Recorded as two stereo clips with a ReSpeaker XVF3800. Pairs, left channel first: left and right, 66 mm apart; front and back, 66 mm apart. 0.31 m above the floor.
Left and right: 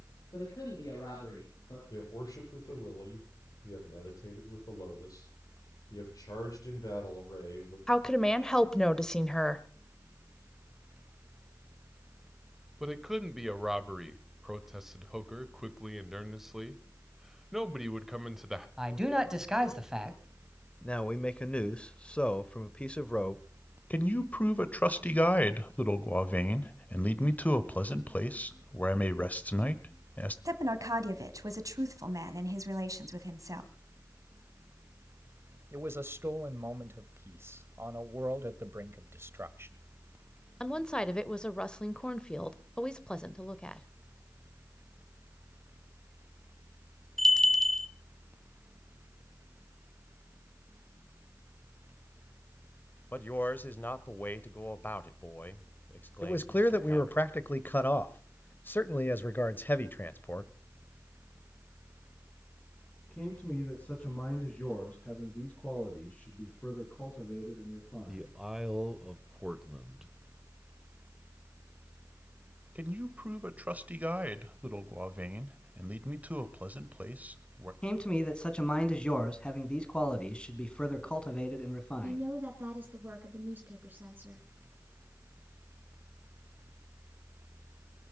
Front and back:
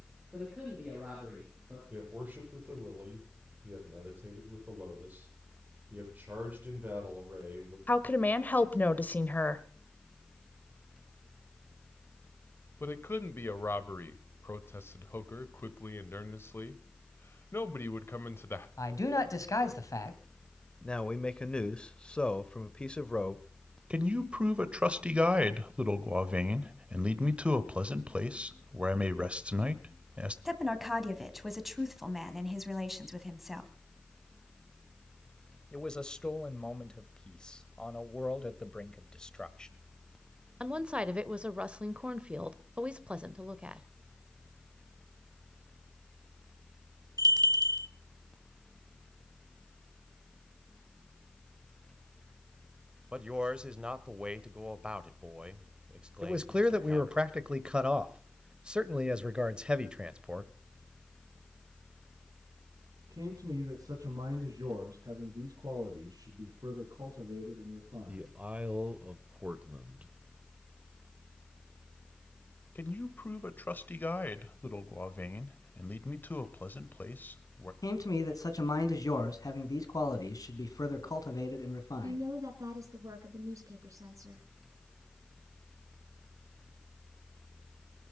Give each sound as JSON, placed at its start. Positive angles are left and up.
{"t": 0.3, "sound": "a man speaking", "azimuth_deg": 100, "distance_m": 9.5}
{"t": 1.9, "sound": "a man speaking", "azimuth_deg": 115, "distance_m": 9.5}
{"t": 7.9, "sound": "a woman speaking", "azimuth_deg": 20, "distance_m": 1.1}
{"t": 12.8, "sound": "a man speaking", "azimuth_deg": -5, "distance_m": 1.3}
{"t": 18.8, "sound": "a man speaking", "azimuth_deg": -5, "distance_m": 2.0}
{"t": 20.8, "sound": "a man speaking", "azimuth_deg": 50, "distance_m": 0.9}
{"t": 23.9, "sound": "a man speaking", "azimuth_deg": 130, "distance_m": 1.2}
{"t": 30.4, "sound": "a woman speaking", "azimuth_deg": -95, "distance_m": 1.9}
{"t": 35.7, "sound": "a man speaking", "azimuth_deg": -70, "distance_m": 1.1}
{"t": 40.6, "sound": "a woman speaking", "azimuth_deg": 145, "distance_m": 0.9}
{"t": 47.2, "sound": "a bell", "azimuth_deg": 175, "distance_m": 1.3}
{"t": 53.1, "sound": "a man speaking", "azimuth_deg": 115, "distance_m": 1.0}
{"t": 56.2, "sound": "a man speaking", "azimuth_deg": 115, "distance_m": 1.1}
{"t": 63.1, "sound": "a man speaking", "azimuth_deg": 155, "distance_m": 4.5}
{"t": 68.1, "sound": "a man speaking", "azimuth_deg": -155, "distance_m": 0.9}
{"t": 72.8, "sound": "a man speaking", "azimuth_deg": -40, "distance_m": 1.2}
{"t": 77.8, "sound": "a man speaking", "azimuth_deg": 20, "distance_m": 2.5}
{"t": 82.0, "sound": "a woman speaking", "azimuth_deg": -145, "distance_m": 4.0}